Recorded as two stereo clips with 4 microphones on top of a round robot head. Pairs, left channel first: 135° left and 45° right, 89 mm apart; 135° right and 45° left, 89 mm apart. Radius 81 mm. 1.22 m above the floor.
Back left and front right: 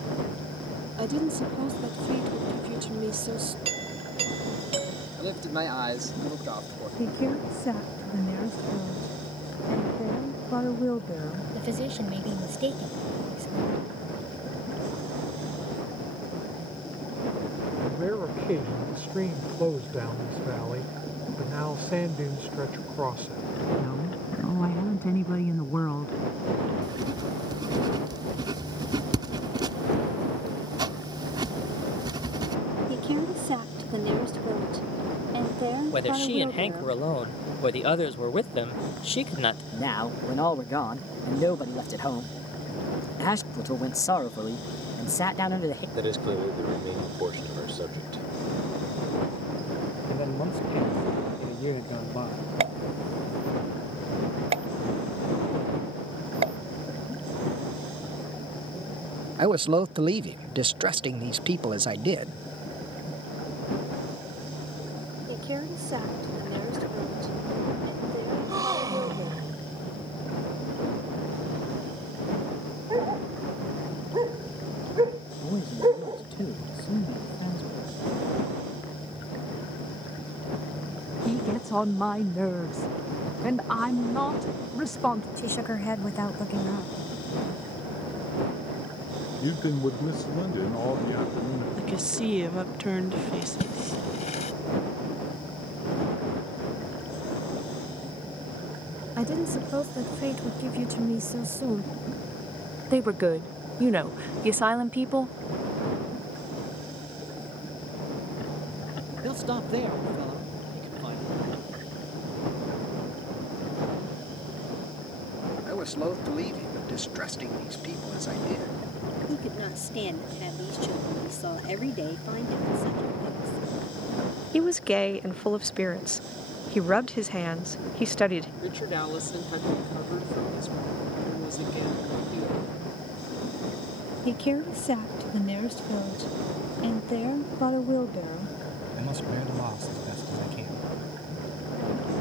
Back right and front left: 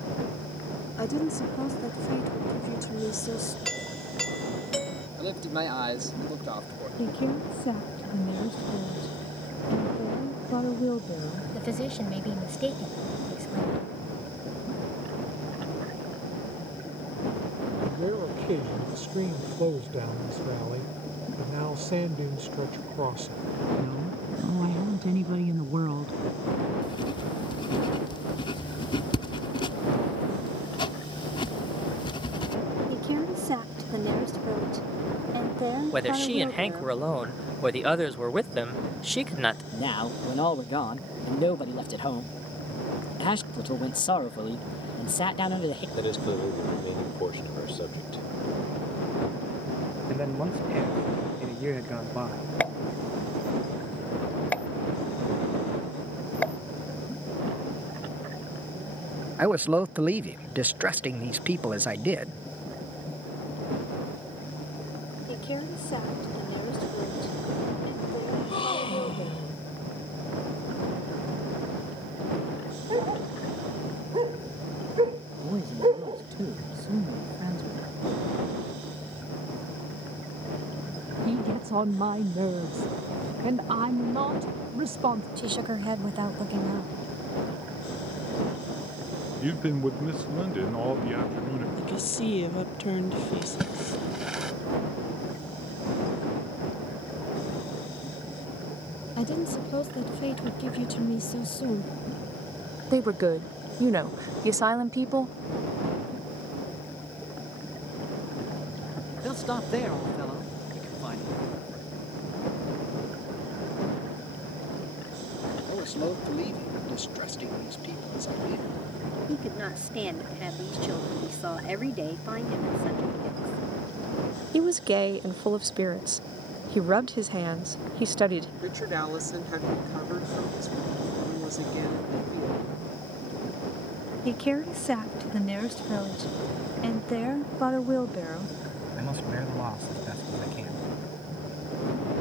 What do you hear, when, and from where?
1.0 s a woman speaking: 75° right
3.6 s a doorbell: 50° right
5.2 s a man speaking: straight ahead
7.0 s a woman speaking: 165° right
11.5 s a woman speaking: 50° right
17.8 s a man speaking: 30° left
23.8 s a woman speaking: 65° left
26.8 s writing: 95° right
32.9 s a woman speaking: 5° right
35.9 s a man speaking: 135° left
39.7 s a man speaking: 170° right
46.0 s a man speaking: 90° right
50.1 s a man speaking: 125° left
52.6 s a pop: 60° right
59.4 s a man speaking: 25° right
65.3 s a woman speaking: 95° right
68.3 s a gasp: 100° right
72.9 s a dog barking: 5° left
75.3 s a man speaking: 95° left
81.2 s a woman speaking: 45° left
85.4 s a woman speaking: 70° left
89.4 s a man speaking: 115° left
91.8 s a woman speaking: 130° right
93.4 s a splash: 130° left
99.2 s a woman speaking: 115° right
102.9 s a woman speaking: 15° left
109.2 s a man speaking: 50° right
115.7 s a man speaking: 140° right
119.3 s a woman speaking: 125° left
124.5 s a woman speaking: 55° left
128.6 s a woman speaking: 100° left
134.2 s a woman speaking: 140° left
138.9 s a man speaking: 30° right